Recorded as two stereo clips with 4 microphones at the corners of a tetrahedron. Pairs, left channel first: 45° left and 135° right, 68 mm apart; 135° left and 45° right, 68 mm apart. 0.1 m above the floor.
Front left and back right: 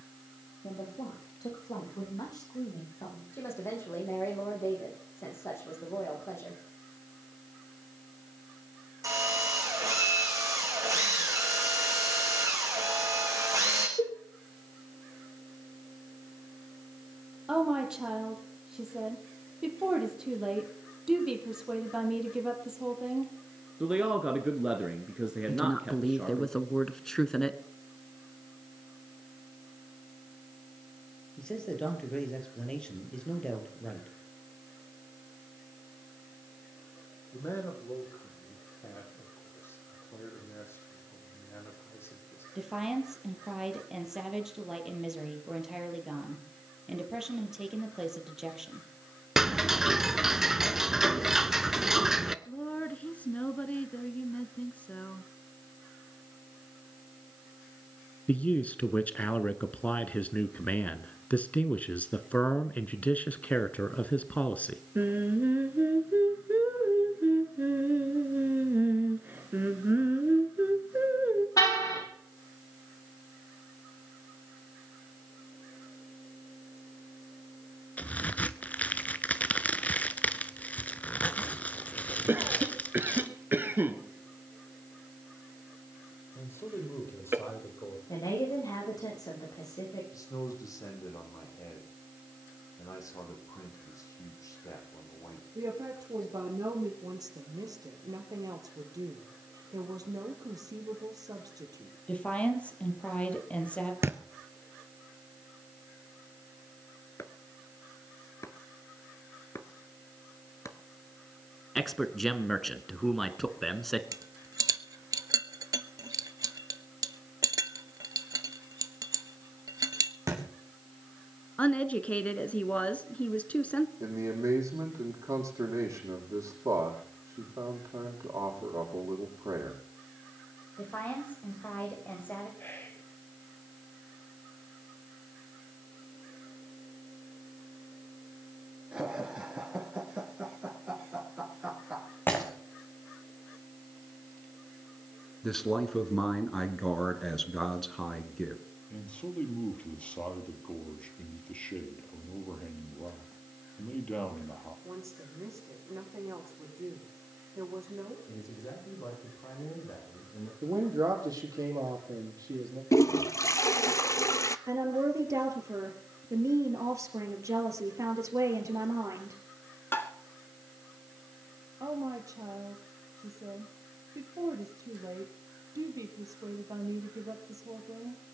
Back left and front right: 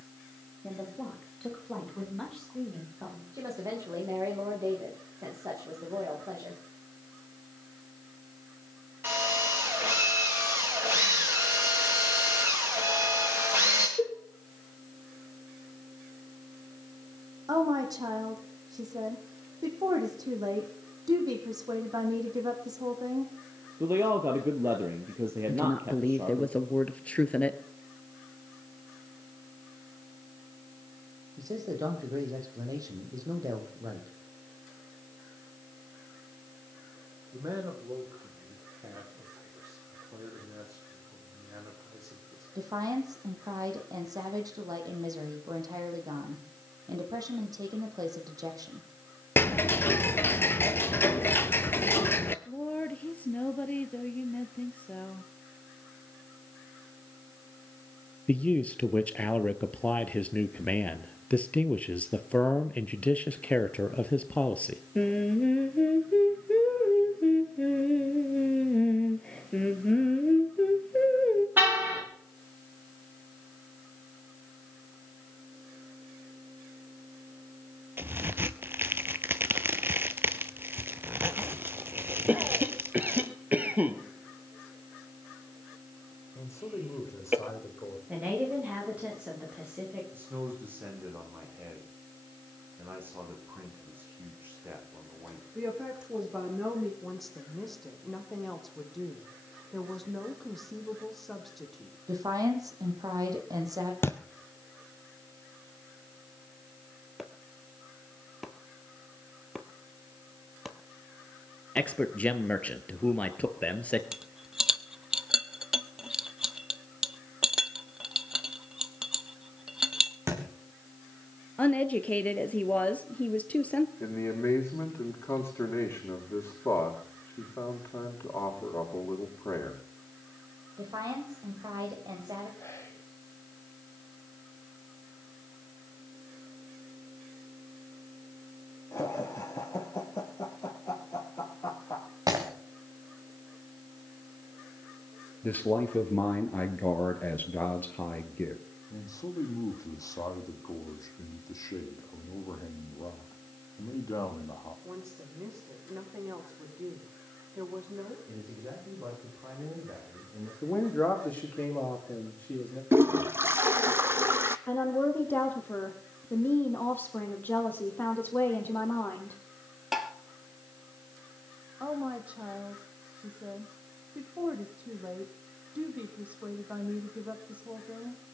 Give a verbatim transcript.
Then the flock took flight with much screaming, thought, "She must eventually marry Lord David," since such was the royal pleasure. "Oh, my child," she said, "before it is too late, do be persuaded by me to give up this whole thing." So they all got a good leathering because they had I not kept believe Charlotte. There was a word of truth in it. He says that Doctor Gray's explanation is no doubt right. The man of low creed had, of course, acquired a mastery over the man of high simplicity. Defiance and pride and savage delight and misery were entirely gone, and depression had taken the place of dejection. Lord, he's nobody, though you may think so. The use to which Alaric applied his new command distinguishes the firm and judicious character of his policy. The native inhabitants of the Pacific. The snows descended on my head, and I saw the print of his huge step on the white. The effect was by no means once they missed it, nothing else would do. There was no conceivable substitute. Defiance and pride and sad. Expert gem merchant to whom I took them said. Uneducated as he was, he was too sensitive. In the amazement and consternation of this thought, she found time to offer up a little prayer. Defiance and pride and savage. This life of mine I guard as God's high gift. And so they moved to the side of the gorge beneath the shade of an overhanging rock, and lay down in a hut. Once they missed it, nothing else would do. There was no... It is exactly like the primary battery. And the wind dropped as she came off, and she is never... An unworthy doubt of her, the mean offspring of jealousy, found its way into my mind. "Oh, my child," she said, "before it is too late, do be persuaded by me to give up this whole thing."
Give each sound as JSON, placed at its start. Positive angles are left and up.
{"t": 0.6, "sound": "a woman speaking", "azimuth_deg": 50, "distance_m": 8.5}
{"t": 3.3, "sound": "a woman speaking", "azimuth_deg": -5, "distance_m": 7.0}
{"t": 9.0, "sound": "a drill", "azimuth_deg": -100, "distance_m": 5.5}
{"t": 14.0, "sound": "a cowbell", "azimuth_deg": 65, "distance_m": 4.0}
{"t": 17.5, "sound": "a woman speaking", "azimuth_deg": -55, "distance_m": 3.5}
{"t": 23.8, "sound": "a man speaking", "azimuth_deg": -65, "distance_m": 1.6}
{"t": 25.5, "sound": "a woman speaking", "azimuth_deg": 115, "distance_m": 1.1}
{"t": 31.4, "sound": "a man speaking", "azimuth_deg": -30, "distance_m": 3.5}
{"t": 37.3, "sound": "a man speaking", "azimuth_deg": -5, "distance_m": 6.5}
{"t": 42.5, "sound": "a woman speaking", "azimuth_deg": -50, "distance_m": 3.5}
{"t": 49.4, "sound": "ticking", "azimuth_deg": 145, "distance_m": 0.7}
{"t": 52.5, "sound": "a woman speaking", "azimuth_deg": 95, "distance_m": 1.3}
{"t": 58.3, "sound": "a man speaking", "azimuth_deg": 90, "distance_m": 1.2}
{"t": 65.0, "sound": "singing", "azimuth_deg": -160, "distance_m": 1.9}
{"t": 71.6, "sound": "a car horn", "azimuth_deg": 15, "distance_m": 9.0}
{"t": 78.0, "sound": "a crack", "azimuth_deg": -10, "distance_m": 0.6}
{"t": 82.3, "sound": "a cough", "azimuth_deg": -95, "distance_m": 1.5}
{"t": 86.3, "sound": "a man speaking", "azimuth_deg": 90, "distance_m": 4.0}
{"t": 88.1, "sound": "a woman speaking", "azimuth_deg": 25, "distance_m": 10.0}
{"t": 90.1, "sound": "a man speaking", "azimuth_deg": 15, "distance_m": 5.5}
{"t": 95.5, "sound": "a woman speaking", "azimuth_deg": -120, "distance_m": 3.5}
{"t": 97.0, "sound": "a woman speaking", "azimuth_deg": -135, "distance_m": 3.5}
{"t": 102.1, "sound": "a woman speaking", "azimuth_deg": -25, "distance_m": 3.5}
{"t": 104.0, "sound": "a thud", "azimuth_deg": -175, "distance_m": 1.0}
{"t": 107.2, "sound": "chopping", "azimuth_deg": 45, "distance_m": 1.1}
{"t": 111.8, "sound": "a man speaking", "azimuth_deg": 125, "distance_m": 1.3}
{"t": 114.1, "sound": "a rattle", "azimuth_deg": -125, "distance_m": 0.7}
{"t": 120.3, "sound": "a thud", "azimuth_deg": -90, "distance_m": 4.0}
{"t": 121.6, "sound": "a woman speaking", "azimuth_deg": 95, "distance_m": 1.2}
{"t": 124.0, "sound": "a man speaking", "azimuth_deg": -170, "distance_m": 5.0}
{"t": 130.8, "sound": "a woman speaking", "azimuth_deg": -20, "distance_m": 7.0}
{"t": 132.6, "sound": "whispering", "azimuth_deg": 95, "distance_m": 2.5}
{"t": 138.9, "sound": "laughter", "azimuth_deg": 165, "distance_m": 2.0}
{"t": 142.3, "sound": "breaking glass", "azimuth_deg": -15, "distance_m": 3.5}
{"t": 145.4, "sound": "a man speaking", "azimuth_deg": 125, "distance_m": 1.9}
{"t": 148.9, "sound": "a man speaking", "azimuth_deg": 115, "distance_m": 3.0}
{"t": 154.8, "sound": "a woman speaking", "azimuth_deg": -90, "distance_m": 6.5}
{"t": 158.3, "sound": "a man speaking", "azimuth_deg": 10, "distance_m": 7.0}
{"t": 160.6, "sound": "a man speaking", "azimuth_deg": -155, "distance_m": 5.0}
{"t": 162.9, "sound": "a toilet flushing", "azimuth_deg": 10, "distance_m": 0.6}
{"t": 164.7, "sound": "a woman speaking", "azimuth_deg": -165, "distance_m": 3.5}
{"t": 169.9, "sound": "tapping", "azimuth_deg": 40, "distance_m": 1.5}
{"t": 171.8, "sound": "a woman speaking", "azimuth_deg": -110, "distance_m": 3.0}